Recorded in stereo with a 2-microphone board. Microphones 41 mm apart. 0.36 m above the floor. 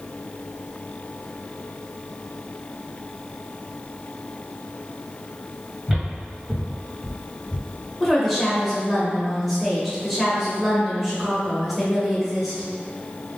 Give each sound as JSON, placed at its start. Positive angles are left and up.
{"t": 5.9, "sound": "footsteps", "side_deg": -10, "distance_m": 1.6}
{"t": 8.0, "sound": "a woman speaking", "side_deg": 0, "distance_m": 1.0}